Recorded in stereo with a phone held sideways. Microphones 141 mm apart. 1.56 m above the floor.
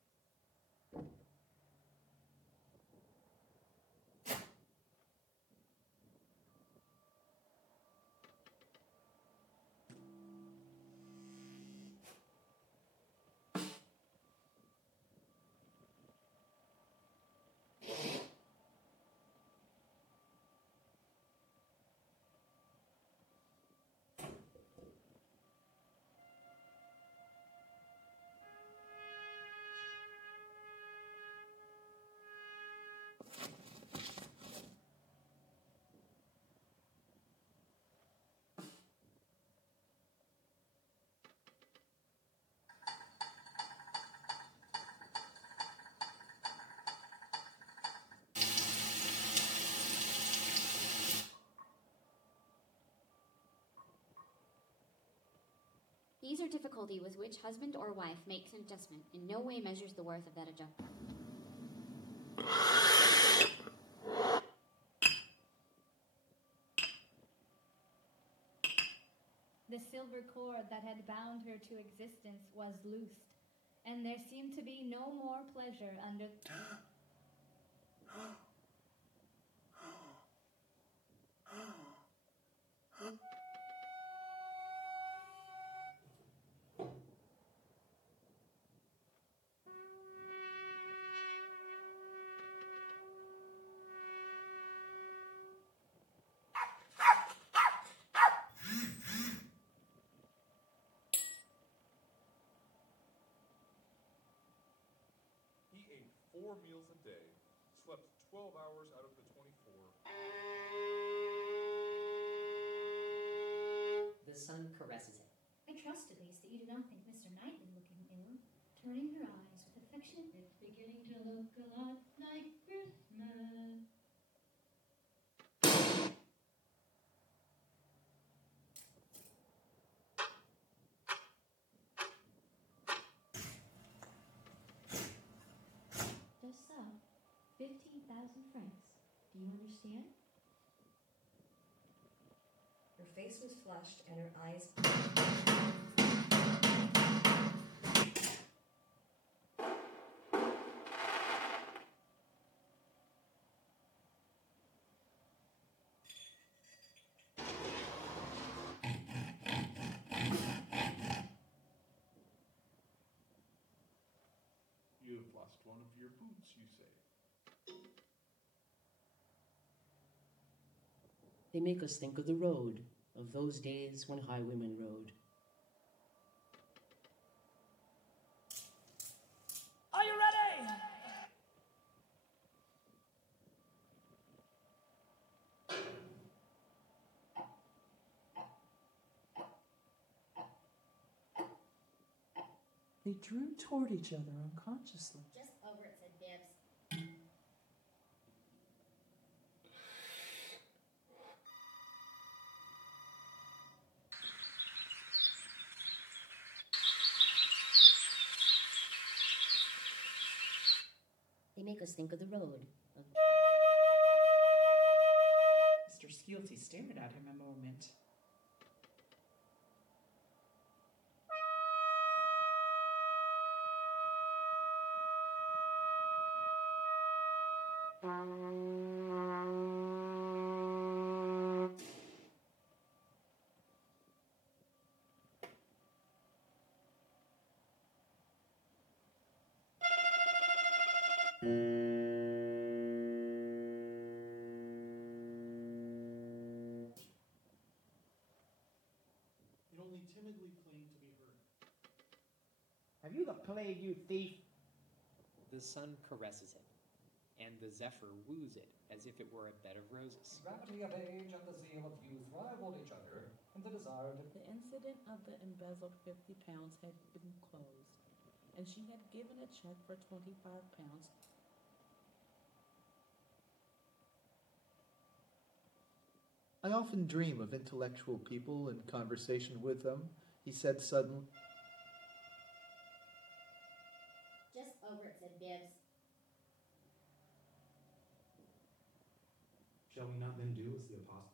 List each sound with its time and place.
0.9 s knocking: 15° right (ahead or behind), 1.8 m
4.2 s a whoosh: 60° right (ahead or behind), 3.5 m
9.9 s a microwave: 75° right (ahead or behind), 8 m
12.0 s a whoosh: 65° right (ahead or behind), 6.5 m
13.6 s a snare drum: 5° right (ahead or behind), 1.2 m
17.8 s a zipper: 50° right (ahead or behind), 9 m
24.2 s breathing: 65° right (ahead or behind), 2.5 m
26.1 s a flute: 35° right (ahead or behind), 7.5 m
28.4 s a trumpet: 75° right (ahead or behind), 7.5 m
33.2 s scissors: 40° right (ahead or behind), 1.1 m
38.6 s a snare drum: 25° right (ahead or behind), 2.5 m
42.7 s a rattle: 30° left (ahead or behind), 2 m
48.4 s frying: 60° right (ahead or behind), 2 m
51.3 s knocking: 70° right (ahead or behind), 6 m
56.2 s a woman speaking: 30° left (ahead or behind), 1.4 m
60.8 s breathing: 25° left (ahead or behind), 0.5 m
63.4 s tapping: 15° left (ahead or behind), 2.0 m
69.7 s a woman speaking: 50° right (ahead or behind), 2 m
76.4 s a gasp: 10° right (ahead or behind), 1.1 m
83.2 s a flute: 45° right (ahead or behind), 1.2 m
86.0 s a doorbell: 40° right (ahead or behind), 6.5 m
89.7 s a trumpet: 85° right, 2.5 m
96.5 s a dog barking: 5° right (ahead or behind), 2.5 m
98.5 s a phone buzzing: 15° left (ahead or behind), 2.5 m
101.1 s a bell: 40° left (ahead or behind), 0.7 m
105.7 s a man speaking: 20° left (ahead or behind), 2.5 m
110.0 s a violin: 35° left (ahead or behind), 1.8 m
114.2 s a man speaking: 45° right (ahead or behind), 3 m
115.7 s a woman speaking: 80° right, 7.5 m
120.3 s singing: 70° right (ahead or behind), 8 m
125.6 s a pop: 30° left (ahead or behind), 0.9 m
128.8 s a camera shutter: 10° right (ahead or behind), 6 m
130.2 s ticking: 10° right (ahead or behind), 1.2 m
133.3 s a whoosh: 25° right (ahead or behind), 3.5 m
136.4 s a woman speaking: 60° right (ahead or behind), 2.5 m
143.0 s a woman speaking: 75° right (ahead or behind), 9 m
144.8 s hammering: 30° right (ahead or behind), 0.7 m
148.2 s a gunshot: 65° right (ahead or behind), 4.5 m
149.6 s a pop: 10° left (ahead or behind), 3 m
156.0 s a clink: 60° right (ahead or behind), 9.5 m
157.4 s running footsteps: 15° left (ahead or behind), 2 m
158.8 s sawing: centre (ahead or behind), 1.9 m
160.3 s a snare drum: 25° right (ahead or behind), 6 m
165.0 s a man speaking: 60° right (ahead or behind), 3 m
167.7 s a cowbell: 20° right (ahead or behind), 2.5 m
171.5 s a woman speaking: 75° right (ahead or behind), 1.3 m
178.5 s dripping: 20° right (ahead or behind), 7 m
179.9 s a shout: 30° left (ahead or behind), 1.0 m
185.7 s a snare drum: 30° right (ahead or behind), 4.5 m
187.3 s ticking: 60° right (ahead or behind), 2 m
193.1 s a woman speaking: 20° right (ahead or behind), 1.7 m
195.3 s a woman speaking: 50° right (ahead or behind), 6 m
196.9 s dishes clattering: 80° right, 6 m
198.3 s breathing: 60° right (ahead or behind), 1.8 m
201.4 s a phone ringing: 70° right (ahead or behind), 5 m
204.1 s a bird: 15° right (ahead or behind), 0.6 m
206.7 s a bird: 40° left (ahead or behind), 1.1 m
211.6 s a woman speaking: 75° right (ahead or behind), 1.3 m
213.2 s a flute: 50° right (ahead or behind), 0.7 m
215.9 s a woman speaking: 70° right (ahead or behind), 3 m
221.3 s a trumpet: 10° left (ahead or behind), 1.0 m
228.0 s a trumpet: 15° right (ahead or behind), 1.4 m
231.8 s a pop: 55° right (ahead or behind), 9.5 m
235.4 s tapping: 50° right (ahead or behind), 0.9 m
239.8 s a violin: 60° right (ahead or behind), 0.8 m
241.4 s a piano: 75° right (ahead or behind), 4 m
247.0 s a clunk: 30° right (ahead or behind), 1.7 m
249.7 s a man speaking: 55° right (ahead or behind), 4 m
253.0 s a man speaking: 25° right (ahead or behind), 1.6 m
255.5 s a man speaking: 50° right (ahead or behind), 1.1 m
260.3 s a man speaking: 40° right (ahead or behind), 9.5 m
264.3 s a woman speaking: 40° right (ahead or behind), 1.7 m
271.2 s scissors: 45° right (ahead or behind), 6.5 m
276.6 s a man speaking: 35° right (ahead or behind), 1.2 m
281.3 s a violin: 50° right (ahead or behind), 8.5 m
284.5 s a woman speaking: 45° right (ahead or behind), 4 m
289.9 s a man speaking: 70° right (ahead or behind), 3.5 m